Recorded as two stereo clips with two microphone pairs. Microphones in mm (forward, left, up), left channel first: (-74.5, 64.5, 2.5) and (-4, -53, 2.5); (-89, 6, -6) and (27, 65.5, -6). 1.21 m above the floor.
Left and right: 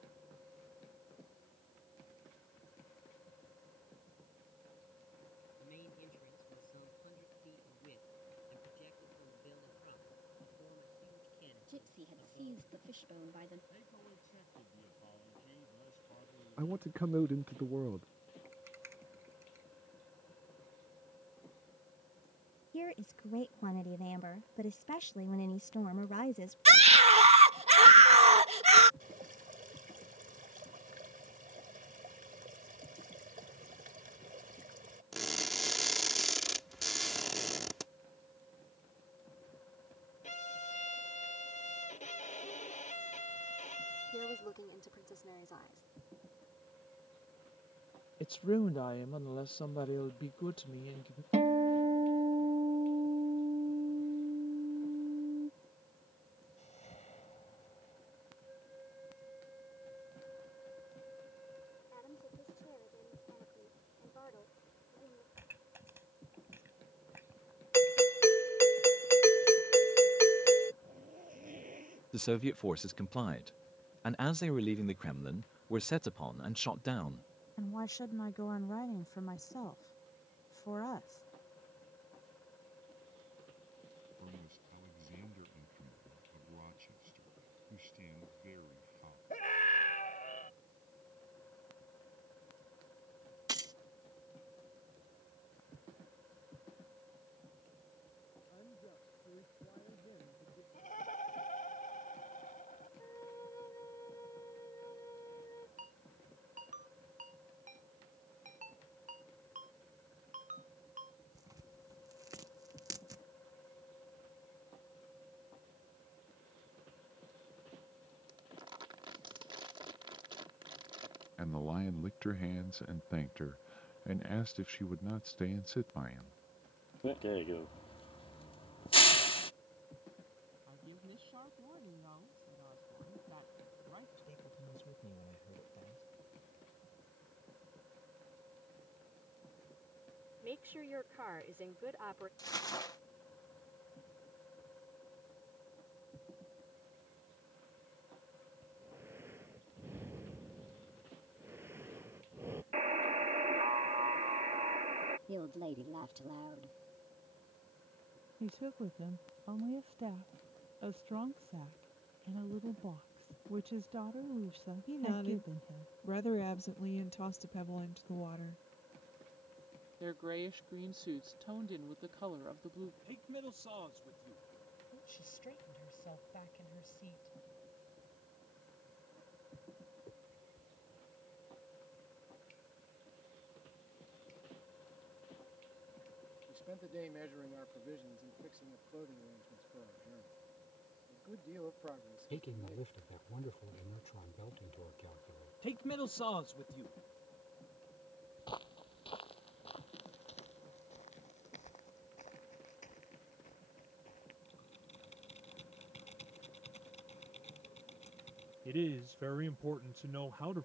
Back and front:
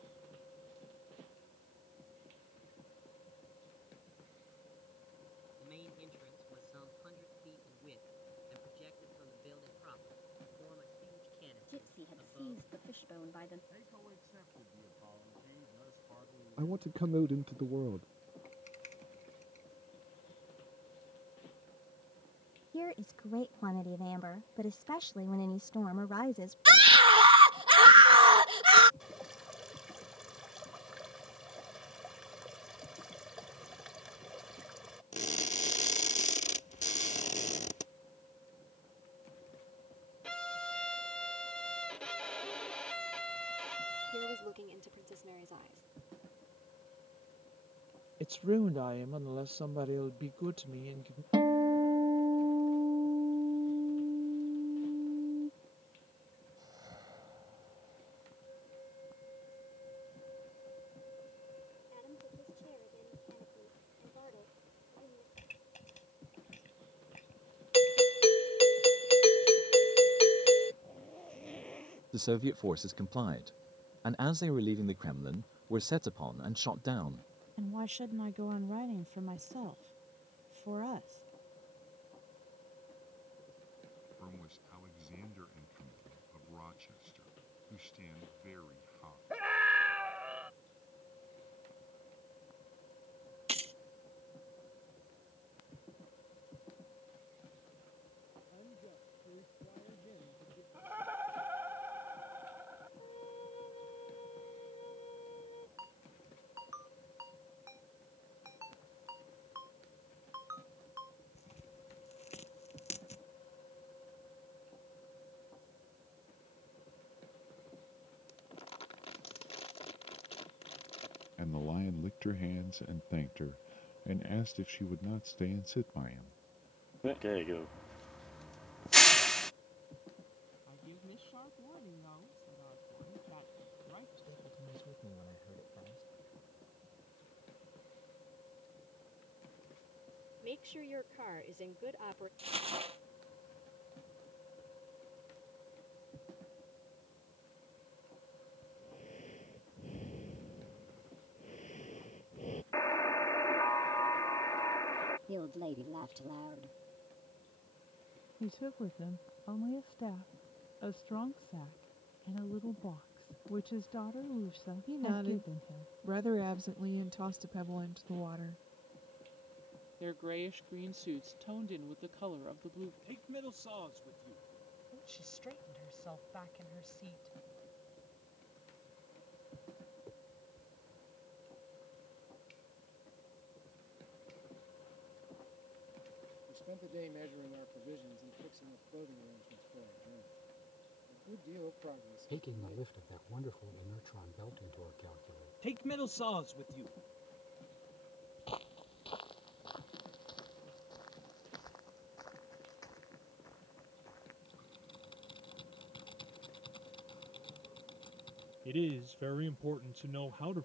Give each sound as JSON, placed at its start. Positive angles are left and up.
{"t": 5.6, "sound": "a man speaking", "azimuth_deg": 110}
{"t": 11.7, "sound": "a woman speaking", "azimuth_deg": -80}
{"t": 13.7, "sound": "a man speaking", "azimuth_deg": 95}
{"t": 16.6, "sound": "a man speaking", "azimuth_deg": 15}
{"t": 18.4, "sound": "a rattle", "azimuth_deg": -130}
{"t": 22.7, "sound": "a woman speaking", "azimuth_deg": 150}
{"t": 26.6, "sound": "a scream", "azimuth_deg": -20}
{"t": 29.0, "sound": "dripping", "azimuth_deg": -60}
{"t": 35.1, "sound": "crushing", "azimuth_deg": -150}
{"t": 40.2, "sound": "a violin", "azimuth_deg": 125}
{"t": 44.1, "sound": "a woman speaking", "azimuth_deg": 60}
{"t": 48.2, "sound": "a woman speaking", "azimuth_deg": 70}
{"t": 51.3, "sound": "a guitar", "azimuth_deg": -25}
{"t": 56.6, "sound": "a whoosh", "azimuth_deg": 85}
{"t": 58.5, "sound": "a flute", "azimuth_deg": -145}
{"t": 61.9, "sound": "a woman speaking", "azimuth_deg": -175}
{"t": 65.3, "sound": "a pop", "azimuth_deg": -130}
{"t": 67.7, "sound": "a doorbell", "azimuth_deg": -175}
{"t": 70.8, "sound": "a zipper", "azimuth_deg": -70}
{"t": 72.1, "sound": "a man speaking", "azimuth_deg": 45}
{"t": 77.6, "sound": "a woman speaking", "azimuth_deg": 60}
{"t": 84.2, "sound": "a man speaking", "azimuth_deg": -60}
{"t": 89.3, "sound": "a scream", "azimuth_deg": 110}
{"t": 93.5, "sound": "keys jangling", "azimuth_deg": 0}
{"t": 98.5, "sound": "a woman speaking", "azimuth_deg": 175}
{"t": 100.7, "sound": "laughter", "azimuth_deg": 100}
{"t": 103.0, "sound": "a flute", "azimuth_deg": -175}
{"t": 105.8, "sound": "a ringtone", "azimuth_deg": -40}
{"t": 111.3, "sound": "tearing paper", "azimuth_deg": -125}
{"t": 118.3, "sound": "crumpling", "azimuth_deg": -115}
{"t": 121.4, "sound": "a man speaking", "azimuth_deg": -160}
{"t": 127.0, "sound": "a rattle", "azimuth_deg": 125}
{"t": 130.7, "sound": "a woman speaking", "azimuth_deg": -110}
{"t": 134.2, "sound": "a man speaking", "azimuth_deg": 150}
{"t": 140.4, "sound": "a woman speaking", "azimuth_deg": 15}
{"t": 142.4, "sound": "crumpling", "azimuth_deg": 65}
{"t": 148.6, "sound": "breathing", "azimuth_deg": -130}
{"t": 152.7, "sound": "a buzzer", "azimuth_deg": -90}
{"t": 155.3, "sound": "a woman speaking", "azimuth_deg": -15}
{"t": 158.4, "sound": "a woman speaking", "azimuth_deg": -105}
{"t": 164.9, "sound": "a woman speaking", "azimuth_deg": 80}
{"t": 170.0, "sound": "a woman speaking", "azimuth_deg": -5}
{"t": 173.1, "sound": "a man speaking", "azimuth_deg": -15}
{"t": 174.9, "sound": "a woman speaking", "azimuth_deg": 120}
{"t": 180.1, "sound": "a finger snap", "azimuth_deg": 115}
{"t": 186.5, "sound": "a man speaking", "azimuth_deg": 20}
{"t": 192.3, "sound": "a man speaking", "azimuth_deg": 160}
{"t": 195.6, "sound": "a man speaking", "azimuth_deg": 170}
{"t": 198.4, "sound": "footsteps", "azimuth_deg": 175}
{"t": 204.4, "sound": "typing on a keyboard", "azimuth_deg": 155}
{"t": 208.7, "sound": "a man speaking", "azimuth_deg": 10}